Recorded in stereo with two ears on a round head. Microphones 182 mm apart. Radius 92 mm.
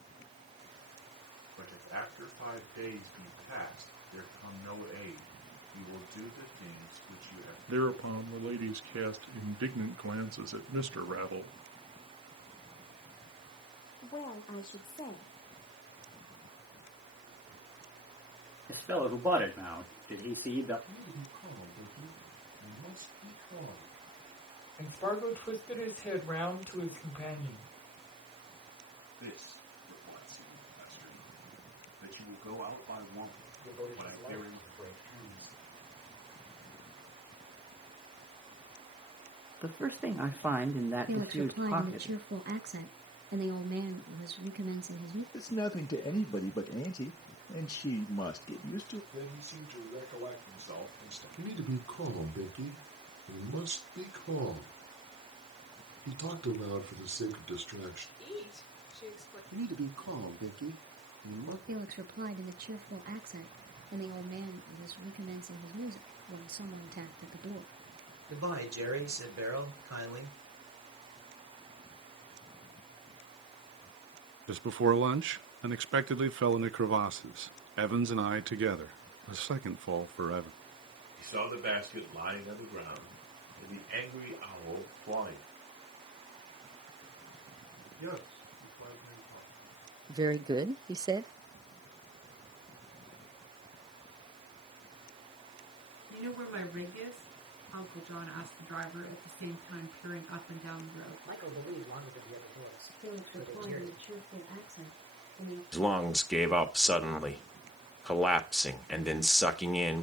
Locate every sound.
1.6 s a man speaking: 75° right (ahead or behind), 6 m
7.7 s a man speaking: 75° right (ahead or behind), 1.5 m
14.0 s a woman speaking: 25° left (ahead or behind), 1.8 m
18.7 s a man speaking: 10° right (ahead or behind), 2.5 m
20.9 s a man speaking: 45° right (ahead or behind), 6 m
24.8 s a man speaking: 5° left (ahead or behind), 4.5 m
29.2 s a man speaking: 50° right (ahead or behind), 8.5 m
33.6 s a man speaking: 10° right (ahead or behind), 5 m
39.6 s a man speaking: 10° right (ahead or behind), 1.5 m
41.1 s a woman speaking: 55° right (ahead or behind), 1.8 m
45.3 s a man speaking: 20° left (ahead or behind), 0.9 m
49.1 s a man speaking: 30° right (ahead or behind), 5 m
51.4 s a man speaking: 70° right (ahead or behind), 4 m
58.2 s a woman speaking: centre (ahead or behind), 3.5 m
59.5 s a man speaking: 75° right (ahead or behind), 2.5 m
61.7 s a woman speaking: 50° right (ahead or behind), 1.4 m
68.3 s a man speaking: 80° right, 4 m
74.5 s a man speaking: 60° right (ahead or behind), 0.6 m
81.2 s a man speaking: 45° right (ahead or behind), 5 m
88.0 s a man speaking: 70° right (ahead or behind), 6.5 m
90.1 s a woman speaking: 20° right (ahead or behind), 0.6 m
96.1 s a woman speaking: 85° right, 6 m
101.2 s a man speaking: 55° right (ahead or behind), 4 m
103.0 s a woman speaking: 30° right (ahead or behind), 4 m
105.7 s a man speaking: centre (ahead or behind), 1.6 m